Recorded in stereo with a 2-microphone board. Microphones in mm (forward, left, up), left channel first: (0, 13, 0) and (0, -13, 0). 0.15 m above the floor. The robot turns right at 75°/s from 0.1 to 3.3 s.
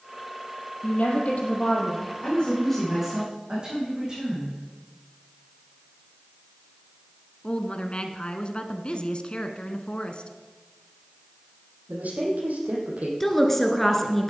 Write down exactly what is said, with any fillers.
You never get to the bottom of that. I was amusing myself until you returned. Old Mother Magpie was about the busiest character in the forest. The mistake is deprecate. Don't look so cross at me,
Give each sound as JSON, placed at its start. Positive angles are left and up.
{"t": 0.8, "sound": "a woman speaking", "azimuth_deg": 80, "distance_m": 4.0}
{"t": 2.2, "sound": "a woman speaking", "azimuth_deg": 135, "distance_m": 8.0}
{"t": 7.4, "sound": "a woman speaking", "side_deg": 40, "distance_m": 1.5}
{"t": 11.9, "sound": "a man speaking", "side_deg": -75, "distance_m": 5.0}
{"t": 13.2, "sound": "a woman speaking", "side_deg": 15, "distance_m": 2.5}